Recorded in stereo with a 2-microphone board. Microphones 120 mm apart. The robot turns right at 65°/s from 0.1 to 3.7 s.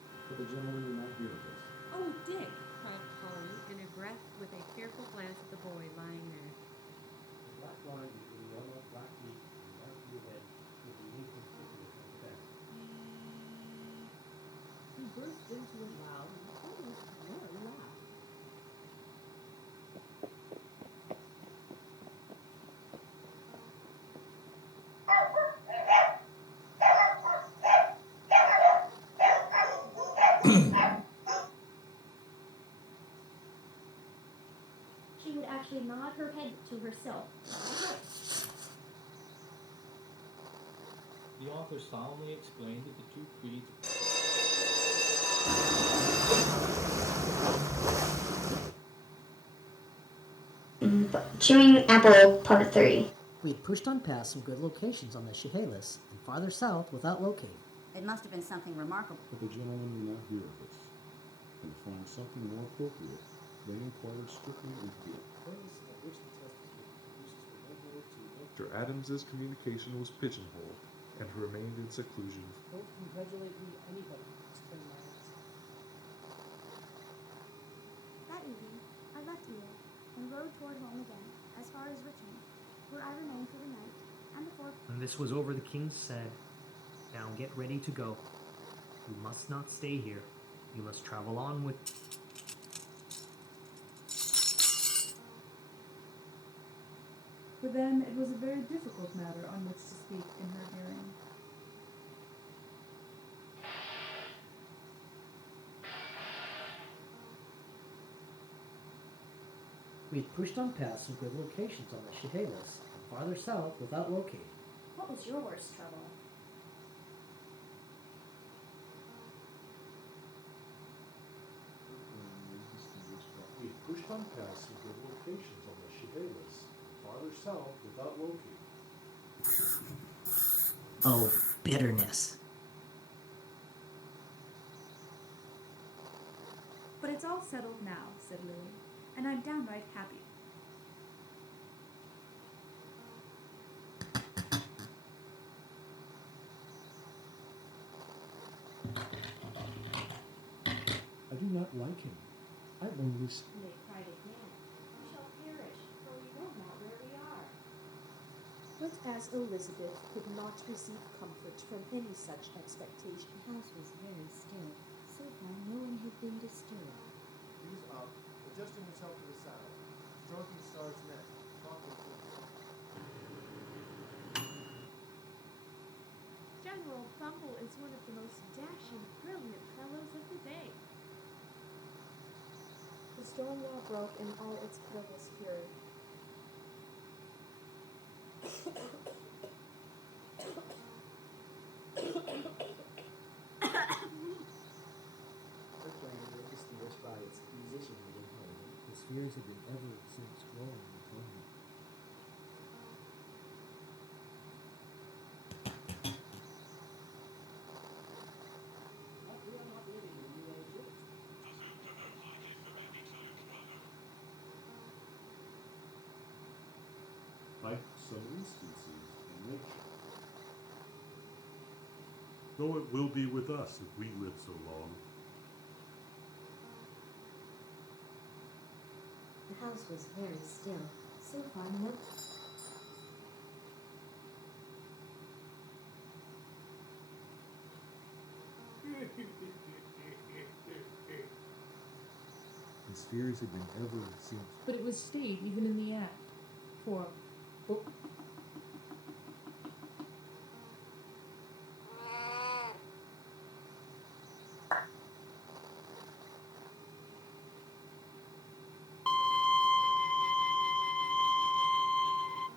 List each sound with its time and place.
0.3 s a man speaking: 15° right, 4.5 m; by 1.7 s 75° left, 4.5 m
1.9 s a woman speaking: 50° left, 2.5 m; by 6.5 s 165° left, 2.5 m
7.4 s a man speaking: 20° left (ahead or behind), 7.5 m
12.7 s a phone buzzing: 40° left (ahead or behind), 4.5 m
15.0 s a woman speaking: 40° left (ahead or behind), 1.7 m
19.9 s footsteps: 60° right (ahead or behind), 0.7 m; by 24.9 s 30° right (ahead or behind), 2.5 m
25.1 s a dog barking: 75° right (ahead or behind), 3 m
30.4 s throat clearing: 35° left (ahead or behind), 0.8 m
35.2 s a woman speaking: 10° right (ahead or behind), 5 m
37.4 s a zipper: 35° right (ahead or behind), 1.8 m
41.4 s a man speaking: 55° right (ahead or behind), 3.5 m
43.8 s a bell: 5° left (ahead or behind), 4 m
45.5 s breathing: 25° right (ahead or behind), 1.5 m
50.8 s chewing: 10° left (ahead or behind), 0.6 m
53.4 s a man speaking: 35° left (ahead or behind), 1.2 m
57.9 s a woman speaking: 25° right (ahead or behind), 1.6 m
59.3 s a man speaking: 60° right (ahead or behind), 3 m
65.3 s a man speaking: 35° left (ahead or behind), 4.5 m
68.6 s a man speaking: 35° left (ahead or behind), 2.0 m
72.7 s a man speaking: 25° right (ahead or behind), 5.5 m
78.3 s a woman speaking: 25° left (ahead or behind), 1.5 m
84.9 s a man speaking: 10° right (ahead or behind), 1.7 m
91.9 s cutlery clinking: 5° left (ahead or behind), 0.6 m
97.6 s a woman speaking: 20° right (ahead or behind), 2 m
103.6 s dishes clattering: 10° left (ahead or behind), 7.5 m
110.1 s a man speaking: 15° right (ahead or behind), 3 m
115.0 s a woman speaking: 15° left (ahead or behind), 8 m
121.9 s a man speaking: 50° left (ahead or behind), 5.5 m
123.6 s a man speaking: 10° left (ahead or behind), 7 m
129.4 s a scream: 25° left (ahead or behind), 2.5 m
131.0 s a man speaking: centre (ahead or behind), 1.6 m
137.0 s a woman speaking: 20° left (ahead or behind), 2.5 m
144.0 s a zipper: 35° right (ahead or behind), 1.3 m
148.8 s typing on a keyboard: 50° left (ahead or behind), 7 m
151.3 s a man speaking: 40° right (ahead or behind), 2.5 m
153.5 s a woman speaking: 5° left (ahead or behind), 6.5 m
158.8 s a woman speaking: 30° right (ahead or behind), 2.5 m
163.3 s a woman speaking: 50° right (ahead or behind), 1.9 m
167.6 s a man speaking: centre (ahead or behind), 5.5 m
172.9 s a microwave: 5° right (ahead or behind), 1.7 m
176.6 s a woman speaking: 5° left (ahead or behind), 1.9 m
183.2 s a woman speaking: 20° right (ahead or behind), 5 m
188.4 s a cough: 20° left (ahead or behind), 3.5 m
193.6 s a cough: 15° right (ahead or behind), 1.6 m
195.8 s a man speaking: centre (ahead or behind), 5 m
198.9 s a man speaking: 40° left (ahead or behind), 2 m
205.5 s a zipper: 55° left (ahead or behind), 1.7 m
209.2 s a man speaking: 60° right (ahead or behind), 6.5 m
211.4 s whispering: 55° right (ahead or behind), 1.8 m
217.6 s a man speaking: 45° left (ahead or behind), 7.5 m
222.6 s a man speaking: 25° left (ahead or behind), 1.9 m
229.5 s a woman speaking: 25° left (ahead or behind), 7.5 m
232.0 s a doorbell: 40° left (ahead or behind), 8.5 m
238.8 s laughter: 10° left (ahead or behind), 4 m
242.9 s a man speaking: 30° left (ahead or behind), 1.6 m
244.7 s a woman speaking: 40° left (ahead or behind), 2 m
247.9 s tapping: 10° right (ahead or behind), 5.5 m
251.8 s a cat meowing: 45° left (ahead or behind), 0.8 m
254.7 s a clap: 20° left (ahead or behind), 3.5 m
259.1 s a violin: 10° left (ahead or behind), 0.5 m